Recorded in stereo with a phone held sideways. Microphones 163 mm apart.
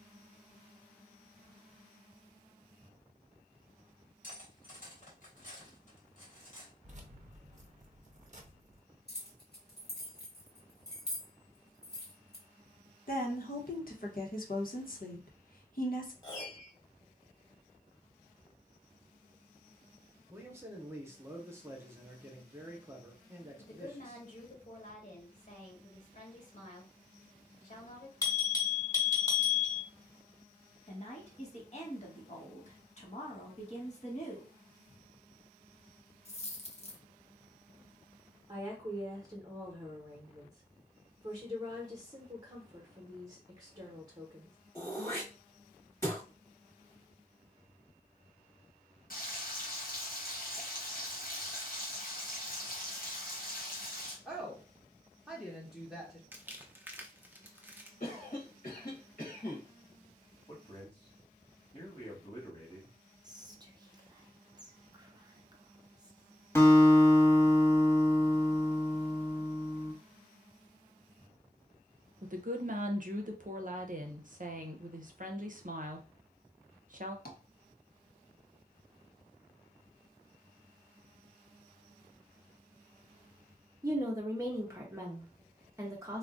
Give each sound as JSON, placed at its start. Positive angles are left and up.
{"t": 4.2, "sound": "cutlery clinking", "side_deg": 50, "distance_m": 1.1}
{"t": 6.8, "sound": "keys jangling", "side_deg": -50, "distance_m": 0.6}
{"t": 9.1, "sound": "keys jangling", "side_deg": 80, "distance_m": 1.0}
{"t": 13.1, "sound": "a woman speaking", "side_deg": 60, "distance_m": 0.8}
{"t": 16.2, "sound": "a piano", "side_deg": 30, "distance_m": 1.4}
{"t": 20.3, "sound": "a man speaking", "side_deg": -15, "distance_m": 0.8}
{"t": 23.6, "sound": "a woman speaking", "side_deg": 50, "distance_m": 1.3}
{"t": 28.2, "sound": "a bell", "side_deg": 20, "distance_m": 1.3}
{"t": 30.9, "sound": "a woman speaking", "side_deg": 45, "distance_m": 1.1}
{"t": 36.2, "sound": "a dropped coin", "side_deg": 40, "distance_m": 0.5}
{"t": 38.5, "sound": "a woman speaking", "side_deg": -30, "distance_m": 0.9}
{"t": 44.8, "sound": "throat clearing", "side_deg": 15, "distance_m": 1.1}
{"t": 49.1, "sound": "frying", "side_deg": 60, "distance_m": 1.1}
{"t": 54.2, "sound": "a woman speaking", "side_deg": 0, "distance_m": 0.9}
{"t": 56.3, "sound": "crumpling", "side_deg": -10, "distance_m": 0.5}
{"t": 58.0, "sound": "a cough", "side_deg": 55, "distance_m": 1.1}
{"t": 60.5, "sound": "a man speaking", "side_deg": 40, "distance_m": 1.1}
{"t": 63.2, "sound": "whispering", "side_deg": -25, "distance_m": 0.6}
{"t": 66.5, "sound": "a guitar", "side_deg": 15, "distance_m": 1.0}
{"t": 72.2, "sound": "a woman speaking", "side_deg": -55, "distance_m": 0.7}
{"t": 77.2, "sound": "tapping", "side_deg": 65, "distance_m": 0.7}
{"t": 83.8, "sound": "a woman speaking", "side_deg": -20, "distance_m": 0.6}